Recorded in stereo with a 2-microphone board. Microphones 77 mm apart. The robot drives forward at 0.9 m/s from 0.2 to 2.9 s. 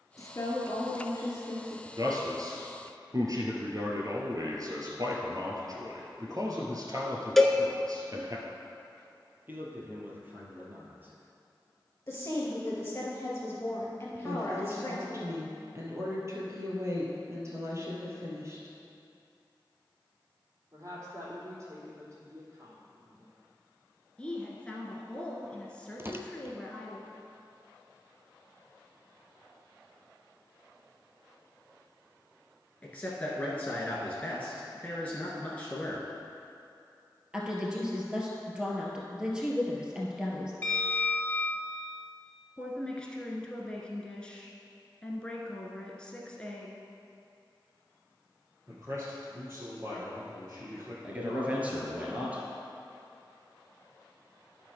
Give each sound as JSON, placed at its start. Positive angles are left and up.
{"t": 0.2, "sound": "a woman speaking", "side_deg": 45, "distance_m": 1.6}
{"t": 1.9, "sound": "a man speaking", "side_deg": -50, "distance_m": 1.7}
{"t": 7.4, "sound": "a cowbell", "side_deg": 0, "distance_m": 0.7}
{"t": 9.5, "sound": "a man speaking", "side_deg": -25, "distance_m": 2.0}
{"t": 12.1, "sound": "a woman speaking", "side_deg": 35, "distance_m": 2.0}
{"t": 14.2, "sound": "a woman speaking", "side_deg": -35, "distance_m": 2.5}
{"t": 20.7, "sound": "a woman speaking", "side_deg": -45, "distance_m": 3.5}
{"t": 24.2, "sound": "a woman speaking", "side_deg": 15, "distance_m": 1.3}
{"t": 26.0, "sound": "tearing paper", "side_deg": -30, "distance_m": 0.6}
{"t": 32.8, "sound": "a man speaking", "side_deg": 20, "distance_m": 1.4}
{"t": 37.3, "sound": "a woman speaking", "side_deg": -10, "distance_m": 2.0}
{"t": 40.6, "sound": "a bell", "side_deg": 25, "distance_m": 1.6}
{"t": 42.6, "sound": "a woman speaking", "side_deg": 10, "distance_m": 1.3}
{"t": 48.7, "sound": "a man speaking", "side_deg": -30, "distance_m": 3.0}
{"t": 51.0, "sound": "a man speaking", "side_deg": -20, "distance_m": 2.0}